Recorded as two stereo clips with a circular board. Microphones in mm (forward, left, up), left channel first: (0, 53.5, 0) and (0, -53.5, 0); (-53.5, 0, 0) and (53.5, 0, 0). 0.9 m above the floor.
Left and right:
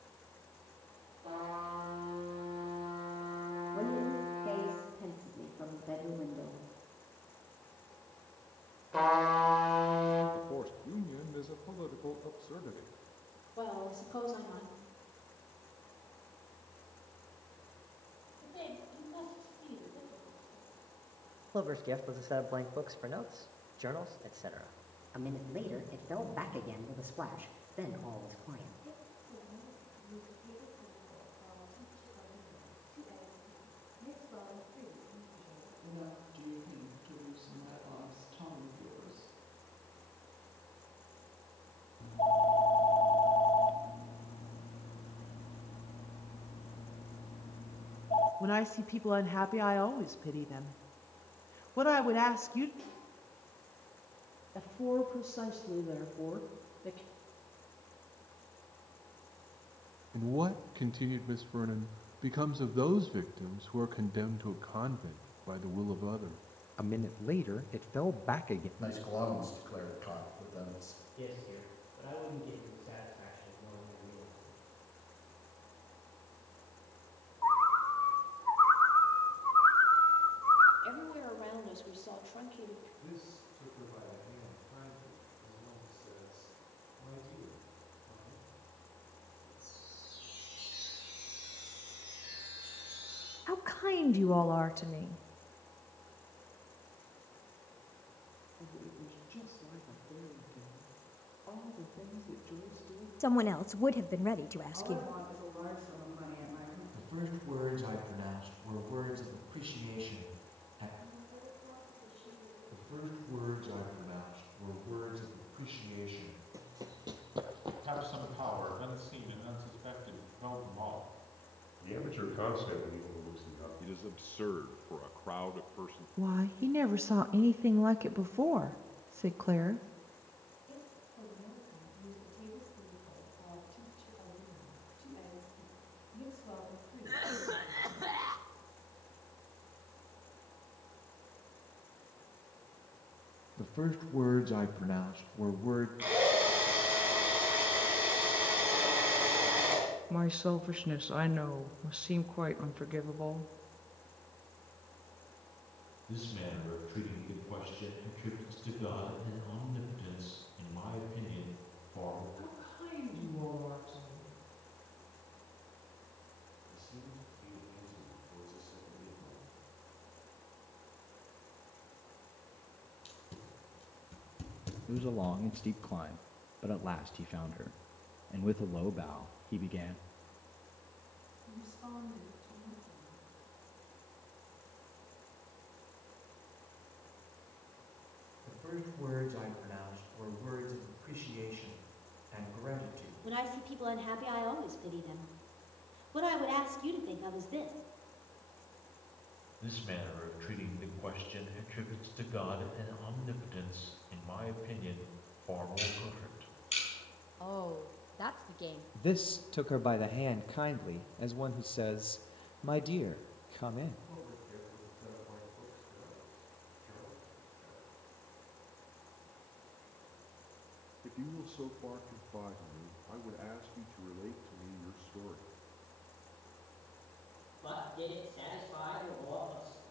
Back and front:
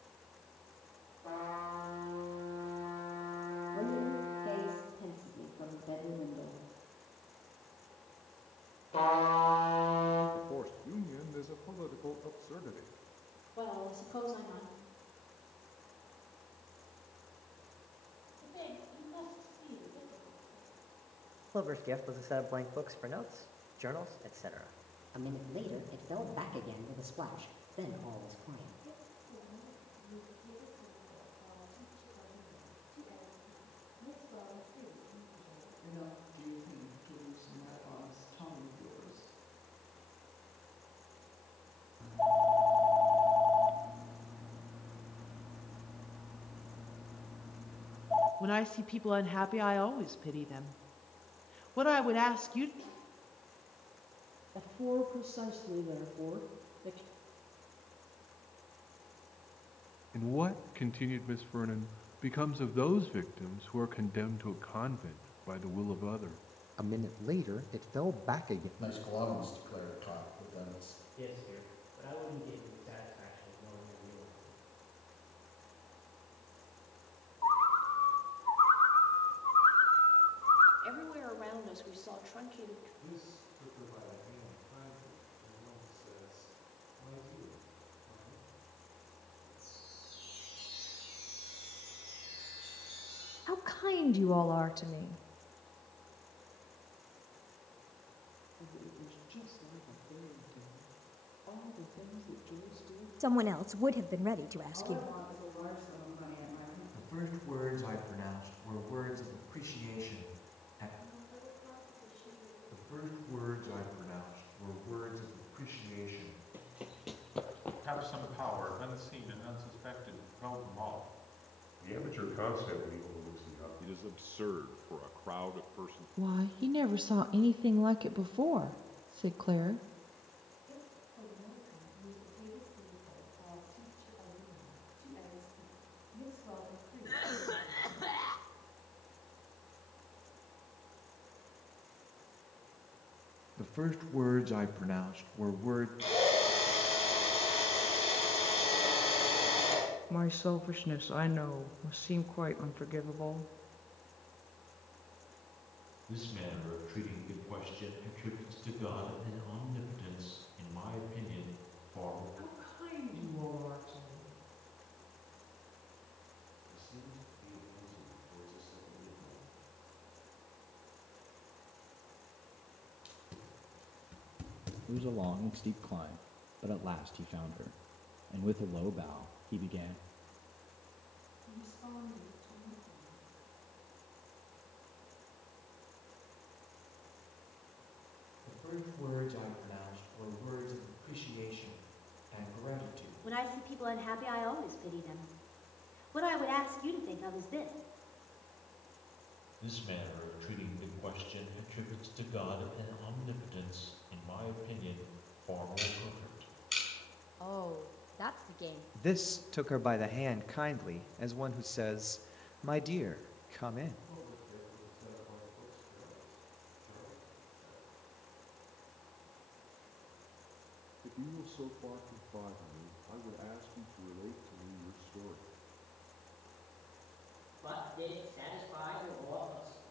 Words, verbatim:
William gazed pensively from his bedroom window. The forced union is a political absurdity. Well, I suppose I might. Clover's gift was a set of blank books for notes, journals, et cetera. A minute later, it fell back again with a splash. Then all was quiet. Enough, do you think, to loosen my aunt's tongue, dears? When I see people unhappy, I always pity them. What I would ask you... At four precisely, therefore, it... And what, continued Miss Vernon, becomes of those victims who are condemned to a convent by the will of others? A minute later, it fell back again. Miss Columbus declared Cobb within us. Yes, dear, but I wouldn't give you the satisfaction of knowing the real thing. Everywhere around us we saw truncated... This took her by the hand kindly, as one says, my dear, honey. How kind you all are to me. Someone else would have been ready to ask you. The first words I pronounced were words of appreciation. The first words I pronounced were words of appreciation. Have some power, unseen and unsuspected, throw them off. The amateur constantly overlooks the up. It is absurd for a crowd of persons. Why, he never saw anything like it before, said Clara. The first words I pronounced were words... My selfishness, I know, must seem quite unforgivable. This manner of treating the question attributes to God an omnipotence, in my opinion, far more. How kind you all are to me. I seem to feel pity towards a second one. It was a long and steep climb, but at last he found her, and with a low bow, he began. He responded to nothing. The first words I pronounced were words of appreciation and gratitude. When I see people unhappy, I always pity them. What I would ask you to think of is this. This manner of treating the question attributes to God an omnipotence, in my opinion, far more perfect. Oh, that's the game. This took her by the hand kindly, as one who says, my dear, come in. If you will so far confide in me, I would ask you to relate to me your story. But did it satisfy your law of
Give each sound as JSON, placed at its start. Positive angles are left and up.
{"t": 1.2, "sound": "a trumpet", "azimuth_deg": -120, "distance_m": 9.0}
{"t": 3.7, "sound": "a woman speaking", "azimuth_deg": 165, "distance_m": 2.0}
{"t": 8.9, "sound": "a trumpet", "azimuth_deg": 180, "distance_m": 3.5}
{"t": 10.3, "sound": "a man speaking", "azimuth_deg": 125, "distance_m": 1.1}
{"t": 13.6, "sound": "a woman speaking", "azimuth_deg": 135, "distance_m": 2.5}
{"t": 18.4, "sound": "a woman speaking", "azimuth_deg": 125, "distance_m": 5.0}
{"t": 21.5, "sound": "a man speaking", "azimuth_deg": -55, "distance_m": 0.9}
{"t": 25.1, "sound": "a man speaking", "azimuth_deg": -20, "distance_m": 2.0}
{"t": 28.8, "sound": "a woman speaking", "azimuth_deg": 170, "distance_m": 10.0}
{"t": 35.8, "sound": "a woman speaking", "azimuth_deg": -120, "distance_m": 6.5}
{"t": 42.0, "sound": "a phone ringing", "azimuth_deg": 85, "distance_m": 0.8}
{"t": 48.4, "sound": "a woman speaking", "azimuth_deg": 110, "distance_m": 0.8}
{"t": 52.8, "sound": "a snare drum", "azimuth_deg": 175, "distance_m": 8.5}
{"t": 54.5, "sound": "a woman speaking", "azimuth_deg": 25, "distance_m": 1.5}
{"t": 60.1, "sound": "a man speaking", "azimuth_deg": -110, "distance_m": 0.6}
{"t": 66.8, "sound": "a man speaking", "azimuth_deg": 30, "distance_m": 0.6}
{"t": 68.8, "sound": "a man speaking", "azimuth_deg": 150, "distance_m": 3.5}
{"t": 71.2, "sound": "a man speaking", "azimuth_deg": 115, "distance_m": 4.5}
{"t": 77.4, "sound": "a bird", "azimuth_deg": 150, "distance_m": 1.0}
{"t": 80.8, "sound": "a woman speaking", "azimuth_deg": 85, "distance_m": 2.5}
{"t": 83.0, "sound": "a man speaking", "azimuth_deg": 125, "distance_m": 6.5}
{"t": 89.6, "sound": "a chime", "azimuth_deg": -165, "distance_m": 8.0}
{"t": 93.5, "sound": "a woman speaking", "azimuth_deg": 145, "distance_m": 0.7}
{"t": 98.6, "sound": "a woman speaking", "azimuth_deg": 155, "distance_m": 2.0}
{"t": 103.2, "sound": "a woman speaking", "azimuth_deg": 40, "distance_m": 0.6}
{"t": 104.7, "sound": "a woman speaking", "azimuth_deg": -155, "distance_m": 10.0}
{"t": 106.9, "sound": "a man speaking", "azimuth_deg": -120, "distance_m": 6.0}
{"t": 111.0, "sound": "a woman speaking", "azimuth_deg": -95, "distance_m": 8.5}
{"t": 112.7, "sound": "a man speaking", "azimuth_deg": -115, "distance_m": 8.5}
{"t": 116.5, "sound": "running footsteps", "azimuth_deg": -55, "distance_m": 1.1}
{"t": 117.8, "sound": "a man speaking", "azimuth_deg": -90, "distance_m": 5.0}
{"t": 121.8, "sound": "a man speaking", "azimuth_deg": 120, "distance_m": 4.5}
{"t": 123.8, "sound": "a man speaking", "azimuth_deg": 40, "distance_m": 0.8}
{"t": 126.2, "sound": "a woman speaking", "azimuth_deg": -30, "distance_m": 0.6}
{"t": 130.7, "sound": "a woman speaking", "azimuth_deg": 115, "distance_m": 5.5}
{"t": 137.1, "sound": "a cough", "azimuth_deg": -135, "distance_m": 0.9}
{"t": 143.6, "sound": "a man speaking", "azimuth_deg": 85, "distance_m": 0.8}
{"t": 146.0, "sound": "a drill", "azimuth_deg": -165, "distance_m": 5.0}
{"t": 150.1, "sound": "a woman speaking", "azimuth_deg": -155, "distance_m": 0.9}
{"t": 156.1, "sound": "a man speaking", "azimuth_deg": 80, "distance_m": 6.5}
{"t": 162.4, "sound": "a woman speaking", "azimuth_deg": 75, "distance_m": 8.5}
{"t": 166.7, "sound": "a man speaking", "azimuth_deg": 140, "distance_m": 6.5}
{"t": 173.1, "sound": "tape being pulled", "azimuth_deg": 75, "distance_m": 3.0}
{"t": 174.9, "sound": "a man speaking", "azimuth_deg": 15, "distance_m": 0.5}
{"t": 181.5, "sound": "a woman speaking", "azimuth_deg": -170, "distance_m": 6.0}
{"t": 188.4, "sound": "a man speaking", "azimuth_deg": -155, "distance_m": 4.0}
{"t": 193.2, "sound": "a woman speaking", "azimuth_deg": -110, "distance_m": 2.0}
{"t": 199.6, "sound": "a man speaking", "azimuth_deg": 165, "distance_m": 3.5}
{"t": 205.8, "sound": "ticking", "azimuth_deg": 90, "distance_m": 4.5}
{"t": 207.4, "sound": "a woman speaking", "azimuth_deg": 130, "distance_m": 0.9}
{"t": 208.9, "sound": "a man speaking", "azimuth_deg": 90, "distance_m": 0.6}
{"t": 214.1, "sound": "a man speaking", "azimuth_deg": 160, "distance_m": 5.0}
{"t": 221.0, "sound": "a man speaking", "azimuth_deg": -10, "distance_m": 1.2}
{"t": 227.6, "sound": "a man speaking", "azimuth_deg": 60, "distance_m": 8.0}